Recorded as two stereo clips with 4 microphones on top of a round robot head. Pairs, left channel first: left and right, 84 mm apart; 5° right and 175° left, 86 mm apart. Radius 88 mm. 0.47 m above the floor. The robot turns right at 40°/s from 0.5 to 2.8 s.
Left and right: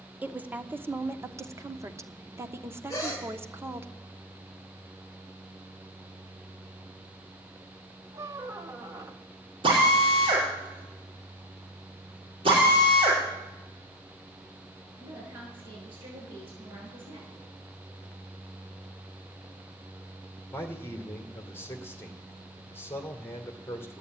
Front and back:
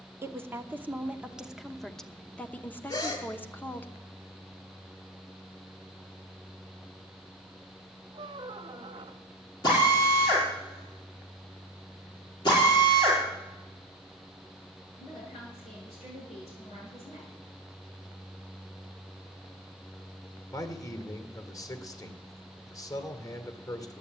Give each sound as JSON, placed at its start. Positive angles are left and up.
{"t": 0.2, "sound": "a woman speaking", "azimuth_deg": -145, "distance_m": 1.0}
{"t": 2.9, "sound": "a gasp", "azimuth_deg": 35, "distance_m": 3.0}
{"t": 8.1, "sound": "a squeak", "azimuth_deg": -145, "distance_m": 1.0}
{"t": 9.6, "sound": "a drill", "azimuth_deg": -55, "distance_m": 6.0}
{"t": 15.0, "sound": "a woman speaking", "azimuth_deg": -20, "distance_m": 8.5}
{"t": 20.5, "sound": "a man speaking", "azimuth_deg": 30, "distance_m": 2.0}